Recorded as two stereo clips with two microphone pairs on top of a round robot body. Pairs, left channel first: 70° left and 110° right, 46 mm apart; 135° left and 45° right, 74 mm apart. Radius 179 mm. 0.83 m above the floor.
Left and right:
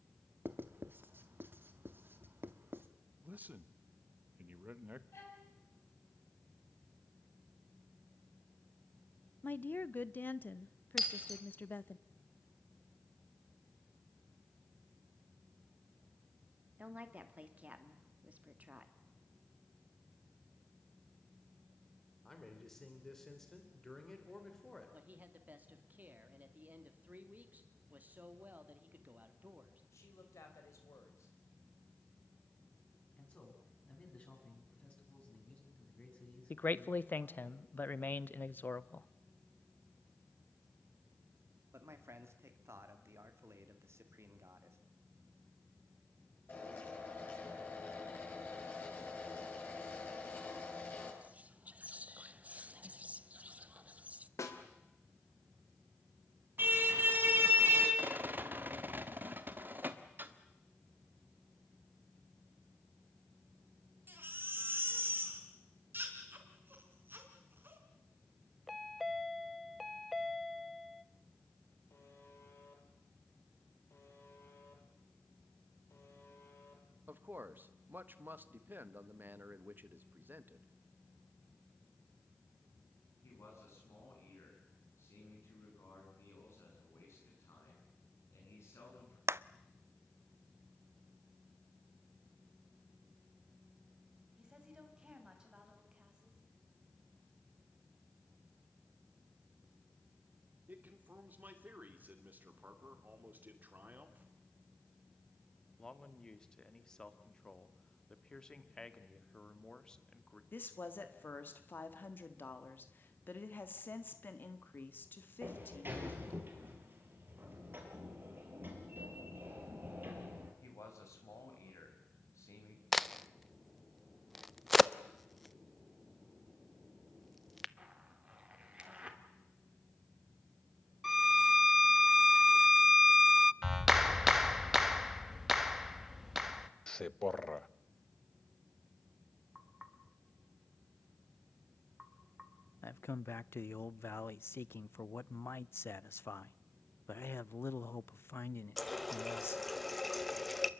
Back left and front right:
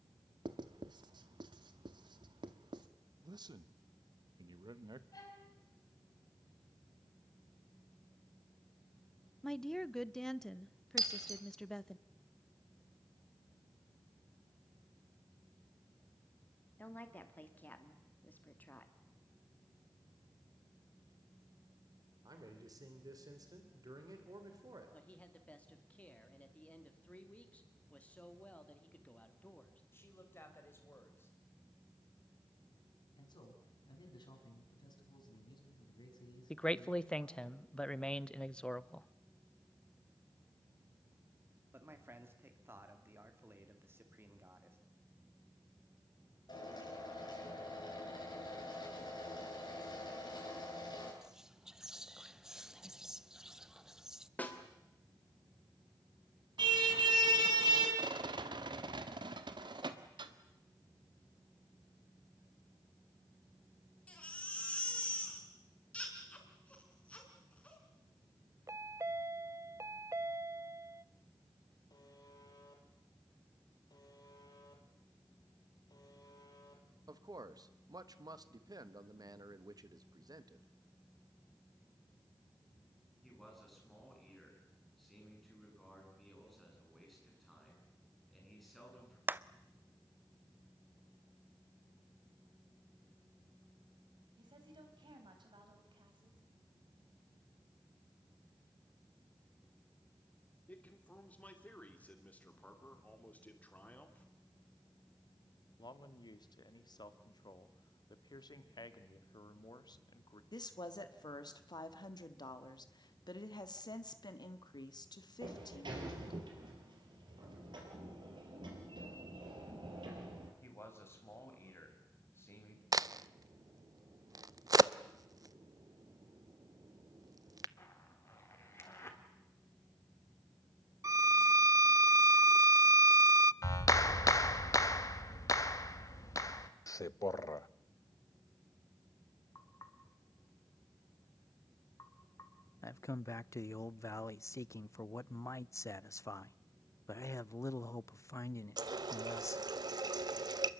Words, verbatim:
Listen. Can you redneck? My dear good Danton, persisted Mister Bethan. Don't like that place, Captain, whispered Trot. I'm ready to sing this instant, during it, or before it. But he had the best of care, and at the end of three weeks was so well that he could go out of doors. She looked up at his words. And so, amid the shopping, the festivals, and the amusement of the great cities, he gratefully thanked him, but remained inexorable. But my friends take thought of the artful aid of the supreme goddess. Of course, much must depend on the manner in which it is presented. He was a small eater, seeming to regard meals as a waste of time, and he seldom... He says he don't care much about old castles. It confirms my theory, said Mister Parker, almost in triumph. Long unused to any self-control, the piercing agony of her remorse and grief. This was at first five hundred dollars, but it has since been increased to fifteen dollars. He was a small eater, seeming... Se porra. I've come back to the old valley seeking for what might satisfy, but I have little hope of finding it unless...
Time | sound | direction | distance
0.5 | writing | 60° right | 0.8 m
3.2 | a man speaking | 60° right | 1.4 m
5.1 | a violin | 100° left | 5.5 m
9.4 | a woman speaking | 65° left | 1.1 m
11.0 | breaking glass | 10° right | 1.5 m
16.8 | a woman speaking | 165° right | 3 m
22.2 | a man speaking | 10° right | 3 m
24.9 | a man speaking | 155° right | 2.5 m
29.9 | a woman speaking | 75° left | 5.5 m
33.2 | a man speaking | 135° left | 7.5 m
36.5 | a man speaking | 75° left | 1.0 m
41.7 | a man speaking | 105° right | 3 m
46.5 | a drill | 115° left | 9.5 m
51.2 | whispering | 135° right | 1.2 m
54.4 | a snare drum | 65° left | 3 m
56.6 | a car horn | 65° right | 3.5 m
58.0 | a rattle | 60° right | 1.5 m
64.1 | a baby crying | 150° right | 4.5 m
68.7 | a chime | 30° right | 0.8 m
71.9 | a buzzer | 100° left | 4.5 m
77.1 | a man speaking | 70° right | 1.8 m
83.2 | a man speaking | 45° left | 9.5 m
89.3 | a clap | 110° right | 0.6 m
94.4 | a woman speaking | 35° right | 5 m
100.7 | a man speaking | 155° right | 3 m
105.8 | a man speaking | 145° left | 2 m
110.5 | a woman speaking | 120° left | 1.7 m
115.4 | a sliding door | 60° right | 4 m
120.6 | a man speaking | 80° left | 5 m
122.9 | a crack | 20° right | 0.8 m
127.8 | a zipper | 175° right | 3.5 m
131.0 | a violin | 35° right | 0.5 m
133.6 | a clap | 170° left | 1.8 m
136.9 | a man speaking | 150° left | 0.8 m
139.6 | knocking | straight behind | 1.8 m
142.8 | a man speaking | 100° left | 0.5 m
148.8 | a running tap | 20° right | 0.9 m